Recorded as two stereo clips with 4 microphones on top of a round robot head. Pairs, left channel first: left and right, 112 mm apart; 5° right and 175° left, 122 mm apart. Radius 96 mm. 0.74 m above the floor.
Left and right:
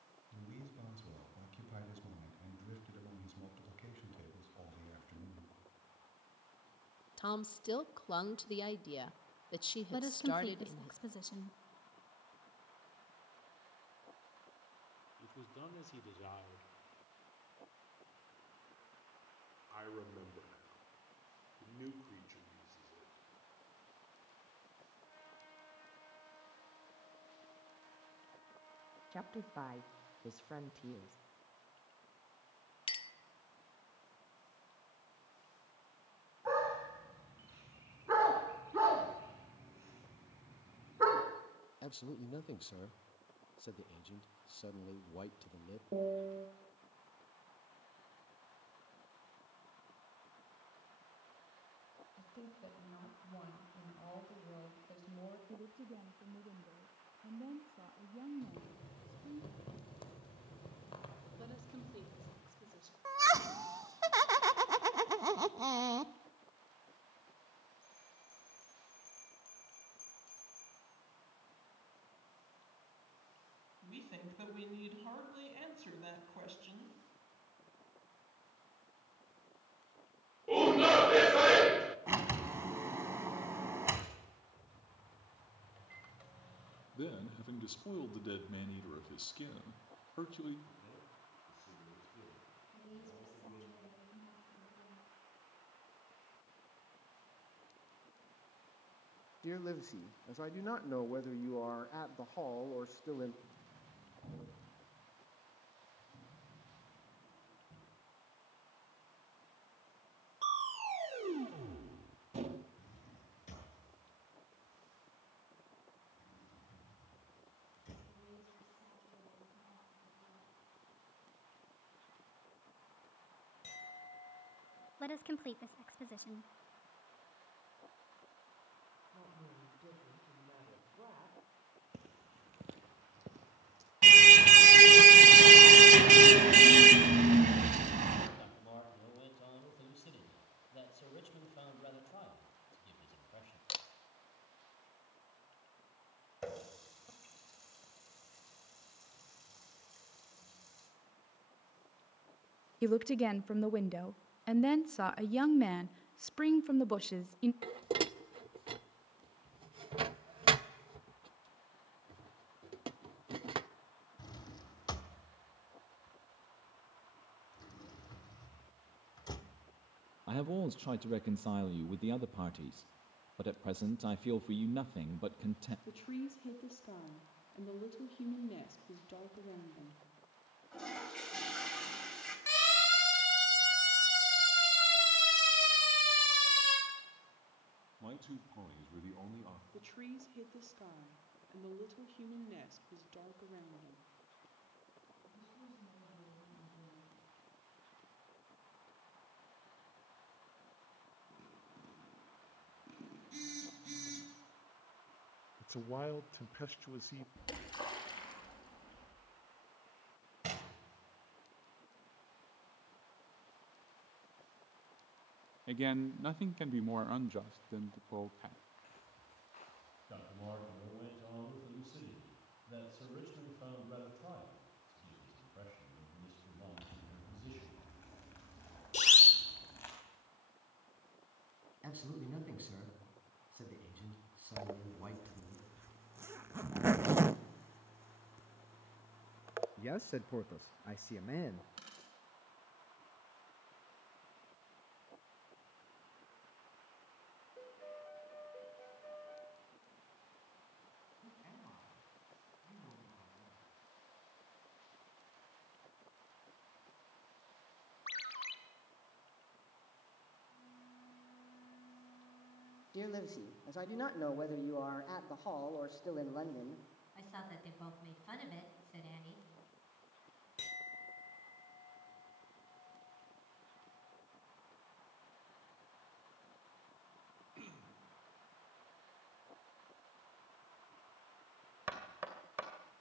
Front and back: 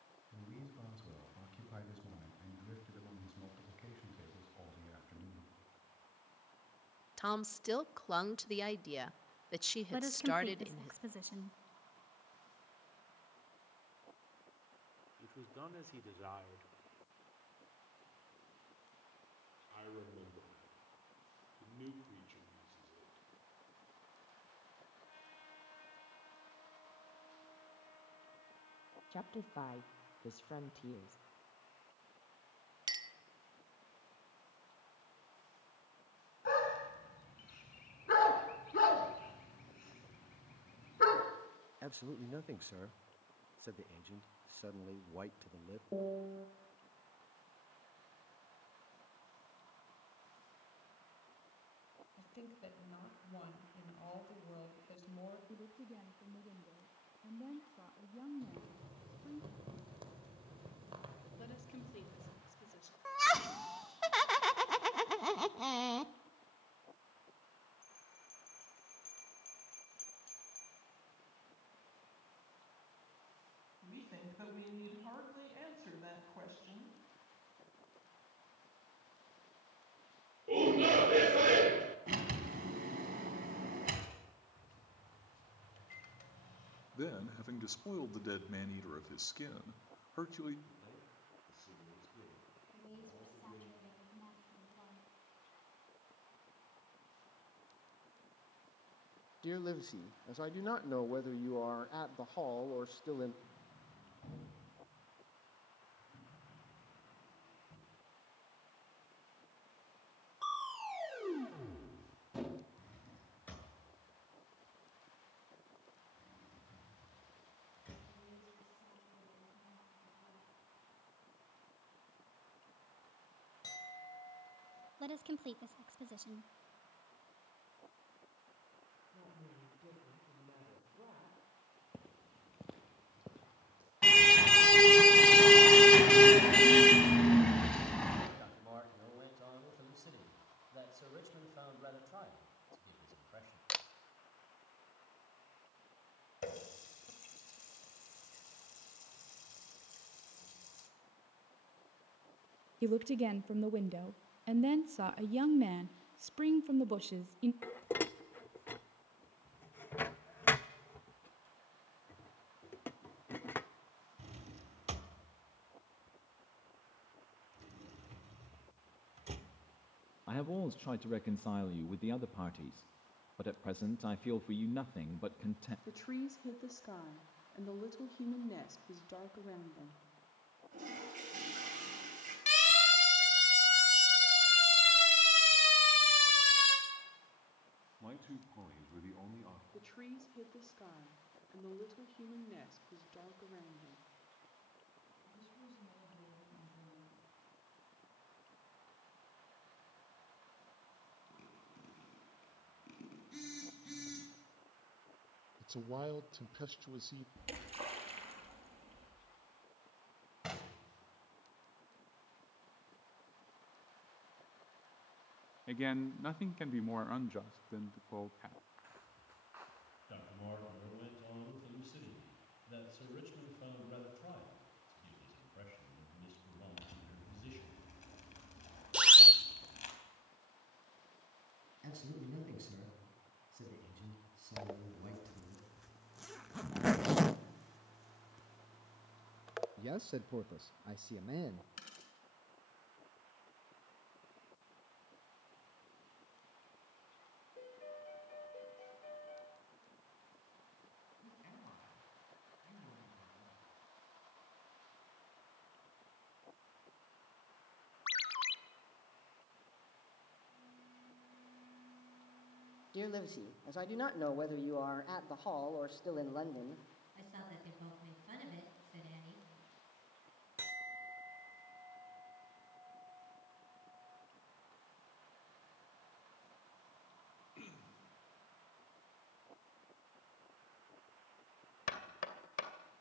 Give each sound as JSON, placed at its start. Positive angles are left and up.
{"t": 0.3, "sound": "a man speaking", "azimuth_deg": -100, "distance_m": 4.5}
{"t": 7.2, "sound": "a woman speaking", "azimuth_deg": 80, "distance_m": 0.6}
{"t": 9.9, "sound": "a woman speaking", "azimuth_deg": 110, "distance_m": 1.2}
{"t": 15.2, "sound": "a man speaking", "azimuth_deg": 105, "distance_m": 1.8}
{"t": 19.7, "sound": "a man speaking", "azimuth_deg": -150, "distance_m": 2.5}
{"t": 25.0, "sound": "a trumpet", "azimuth_deg": 20, "distance_m": 6.5}
{"t": 29.1, "sound": "a woman speaking", "azimuth_deg": -10, "distance_m": 0.8}
{"t": 32.9, "sound": "a clink", "azimuth_deg": 120, "distance_m": 1.0}
{"t": 36.5, "sound": "a dog barking", "azimuth_deg": -15, "distance_m": 4.0}
{"t": 41.8, "sound": "a man speaking", "azimuth_deg": 105, "distance_m": 0.9}
{"t": 45.9, "sound": "a piano", "azimuth_deg": -110, "distance_m": 4.0}
{"t": 52.2, "sound": "a woman speaking", "azimuth_deg": 30, "distance_m": 3.5}
{"t": 55.5, "sound": "a woman speaking", "azimuth_deg": -105, "distance_m": 1.3}
{"t": 58.4, "sound": "boiling", "azimuth_deg": 130, "distance_m": 3.5}
{"t": 61.4, "sound": "a woman speaking", "azimuth_deg": -35, "distance_m": 2.0}
{"t": 63.0, "sound": "laughter", "azimuth_deg": -100, "distance_m": 0.7}
{"t": 67.8, "sound": "a bell", "azimuth_deg": 35, "distance_m": 9.5}
{"t": 73.8, "sound": "a woman speaking", "azimuth_deg": -110, "distance_m": 5.5}
{"t": 80.5, "sound": "a shout", "azimuth_deg": -175, "distance_m": 1.9}
{"t": 82.1, "sound": "a sliding door", "azimuth_deg": -160, "distance_m": 2.5}
{"t": 84.6, "sound": "a microwave", "azimuth_deg": -10, "distance_m": 2.5}
{"t": 86.9, "sound": "a man speaking", "azimuth_deg": 50, "distance_m": 1.6}
{"t": 90.7, "sound": "a man speaking", "azimuth_deg": 55, "distance_m": 7.0}
{"t": 92.7, "sound": "a woman speaking", "azimuth_deg": 70, "distance_m": 7.5}
{"t": 99.4, "sound": "a man speaking", "azimuth_deg": 35, "distance_m": 1.0}
{"t": 103.4, "sound": "a sliding door", "azimuth_deg": -45, "distance_m": 4.5}
{"t": 110.4, "sound": "crushing", "azimuth_deg": -95, "distance_m": 1.1}
{"t": 112.8, "sound": "a drawer", "azimuth_deg": 70, "distance_m": 7.5}
{"t": 118.1, "sound": "a woman speaking", "azimuth_deg": -45, "distance_m": 7.5}
{"t": 123.6, "sound": "a clink", "azimuth_deg": 55, "distance_m": 3.0}
{"t": 125.0, "sound": "a woman speaking", "azimuth_deg": 160, "distance_m": 0.6}
{"t": 129.1, "sound": "a woman speaking", "azimuth_deg": -130, "distance_m": 4.0}
{"t": 131.9, "sound": "footsteps", "azimuth_deg": -85, "distance_m": 1.2}
{"t": 134.0, "sound": "a car horn", "azimuth_deg": -90, "distance_m": 2.0}
{"t": 138.4, "sound": "a man speaking", "azimuth_deg": 110, "distance_m": 5.0}
{"t": 143.7, "sound": "a camera shutter", "azimuth_deg": 75, "distance_m": 0.9}
{"t": 146.4, "sound": "a running tap", "azimuth_deg": 0, "distance_m": 2.5}
{"t": 152.8, "sound": "a woman speaking", "azimuth_deg": 175, "distance_m": 0.7}
{"t": 157.6, "sound": "dishes clattering", "azimuth_deg": -75, "distance_m": 0.5}
{"t": 164.2, "sound": "a drawer", "azimuth_deg": 140, "distance_m": 1.3}
{"t": 170.3, "sound": "a man speaking", "azimuth_deg": -80, "distance_m": 0.6}
{"t": 175.9, "sound": "a woman speaking", "azimuth_deg": 55, "distance_m": 1.8}
{"t": 180.7, "sound": "a toilet flushing", "azimuth_deg": 175, "distance_m": 5.5}
{"t": 182.5, "sound": "a siren", "azimuth_deg": 15, "distance_m": 8.0}
{"t": 188.0, "sound": "a man speaking", "azimuth_deg": -110, "distance_m": 1.8}
{"t": 189.7, "sound": "a woman speaking", "azimuth_deg": -90, "distance_m": 1.5}
{"t": 195.3, "sound": "a woman speaking", "azimuth_deg": 35, "distance_m": 7.0}
{"t": 201.3, "sound": "chewing", "azimuth_deg": -20, "distance_m": 8.0}
{"t": 203.3, "sound": "a phone buzzing", "azimuth_deg": -100, "distance_m": 10.0}
{"t": 205.6, "sound": "a man speaking", "azimuth_deg": 150, "distance_m": 0.8}
{"t": 207.4, "sound": "a splash", "azimuth_deg": 140, "distance_m": 6.5}
{"t": 210.4, "sound": "knocking", "azimuth_deg": -100, "distance_m": 2.5}
{"t": 215.7, "sound": "a man speaking", "azimuth_deg": -85, "distance_m": 0.6}
{"t": 218.8, "sound": "footsteps", "azimuth_deg": 100, "distance_m": 4.0}
{"t": 220.1, "sound": "a man speaking", "azimuth_deg": -25, "distance_m": 5.0}
{"t": 226.8, "sound": "crumpling", "azimuth_deg": 15, "distance_m": 4.0}
{"t": 228.9, "sound": "a siren", "azimuth_deg": 95, "distance_m": 2.0}
{"t": 231.8, "sound": "a man speaking", "azimuth_deg": -165, "distance_m": 5.5}
{"t": 234.6, "sound": "a zipper", "azimuth_deg": -100, "distance_m": 0.8}
{"t": 239.8, "sound": "a man speaking", "azimuth_deg": 155, "distance_m": 0.6}
{"t": 241.8, "sound": "a dropped coin", "azimuth_deg": -30, "distance_m": 4.0}
{"t": 247.6, "sound": "a piano", "azimuth_deg": 10, "distance_m": 4.0}
{"t": 251.2, "sound": "a man speaking", "azimuth_deg": 10, "distance_m": 6.5}
{"t": 258.1, "sound": "a ringtone", "azimuth_deg": 35, "distance_m": 0.5}
{"t": 260.5, "sound": "a flute", "azimuth_deg": 145, "distance_m": 6.0}
{"t": 262.9, "sound": "a man speaking", "azimuth_deg": 40, "distance_m": 1.7}
{"t": 267.1, "sound": "a woman speaking", "azimuth_deg": 170, "distance_m": 6.0}
{"t": 270.6, "sound": "a clink", "azimuth_deg": 100, "distance_m": 1.4}
{"t": 277.6, "sound": "throat clearing", "azimuth_deg": -50, "distance_m": 1.5}
{"t": 281.9, "sound": "knocking", "azimuth_deg": -15, "distance_m": 2.5}